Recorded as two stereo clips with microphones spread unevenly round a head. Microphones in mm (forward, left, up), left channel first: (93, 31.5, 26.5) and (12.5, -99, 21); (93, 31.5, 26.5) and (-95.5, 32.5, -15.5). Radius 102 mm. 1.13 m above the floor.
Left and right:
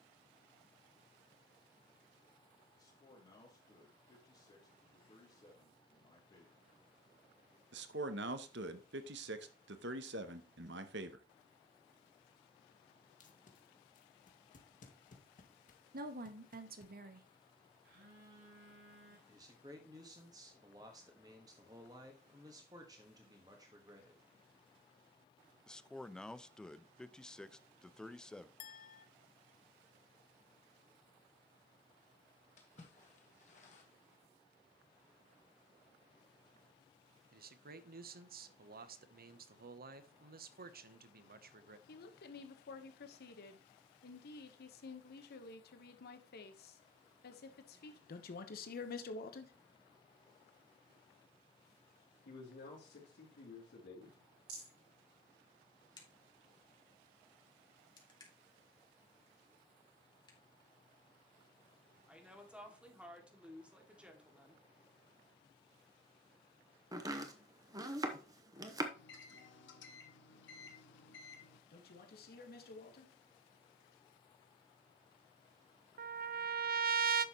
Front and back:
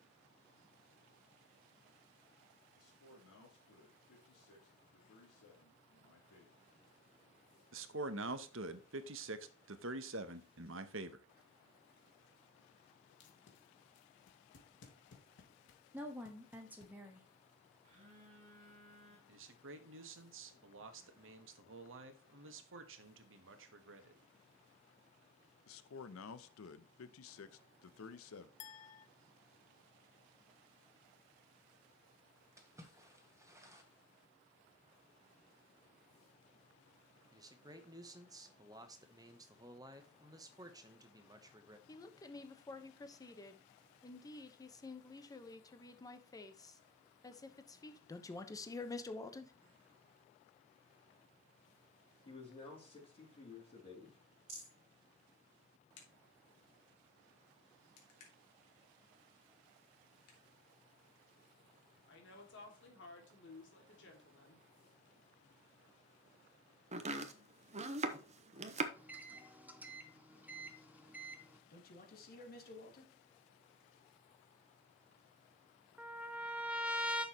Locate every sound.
2.8 s a man speaking: 5° left, 3.5 m
7.7 s a man speaking: 150° right, 0.8 m
13.2 s tape being pulled: 25° left, 2.0 m
15.9 s a woman speaking: 100° right, 1.3 m
17.8 s a phone buzzing: 120° right, 5 m
19.3 s a man speaking: 165° left, 1.3 m
25.7 s a man speaking: 25° right, 0.6 m
28.6 s a clink: 40° left, 0.9 m
32.6 s a splash: 110° left, 1.8 m
37.3 s a man speaking: 115° right, 0.9 m
41.9 s a woman speaking: 75° left, 1.2 m
48.1 s a man speaking: 75° left, 0.9 m
52.2 s a man speaking: 60° left, 3 m
54.5 s a rattle: 120° right, 5.5 m
56.0 s a crack: 5° right, 3 m
62.1 s a woman speaking: 40° right, 2.5 m
66.9 s chopping: straight behind, 0.9 m
69.0 s a microwave: 95° left, 1.1 m
71.7 s a man speaking: 45° left, 2.5 m
76.0 s a trumpet: 95° right, 0.5 m